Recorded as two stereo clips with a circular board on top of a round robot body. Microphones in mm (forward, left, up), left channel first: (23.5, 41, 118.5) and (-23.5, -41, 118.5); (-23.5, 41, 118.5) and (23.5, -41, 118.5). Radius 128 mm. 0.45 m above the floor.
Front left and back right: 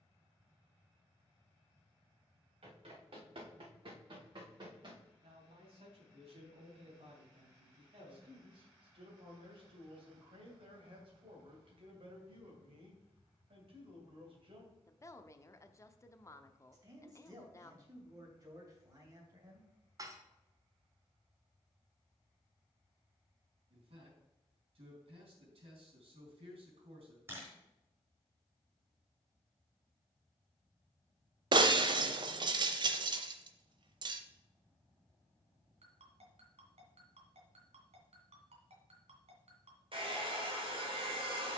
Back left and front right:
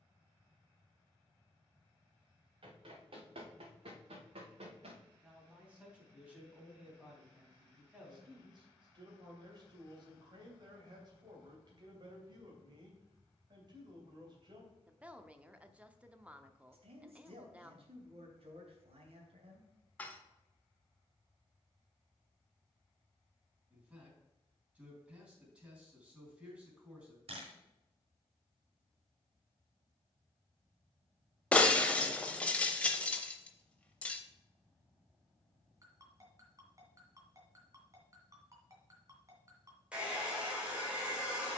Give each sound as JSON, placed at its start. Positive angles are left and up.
{"t": 2.6, "sound": "running footsteps", "azimuth_deg": -95, "distance_m": 3.5}
{"t": 5.2, "sound": "a man speaking", "azimuth_deg": -135, "distance_m": 3.5}
{"t": 8.1, "sound": "a man speaking", "azimuth_deg": -100, "distance_m": 3.0}
{"t": 14.9, "sound": "a woman speaking", "azimuth_deg": 15, "distance_m": 1.0}
{"t": 16.7, "sound": "a man speaking", "azimuth_deg": -70, "distance_m": 2.5}
{"t": 20.0, "sound": "dishes clattering", "azimuth_deg": -170, "distance_m": 1.2}
{"t": 23.7, "sound": "a man speaking", "azimuth_deg": -140, "distance_m": 4.0}
{"t": 27.3, "sound": "a camera shutter", "azimuth_deg": -55, "distance_m": 3.0}
{"t": 31.5, "sound": "breaking glass", "azimuth_deg": -160, "distance_m": 0.6}
{"t": 35.8, "sound": "a ringtone", "azimuth_deg": -120, "distance_m": 2.0}
{"t": 39.9, "sound": "a hair dryer", "azimuth_deg": -135, "distance_m": 2.5}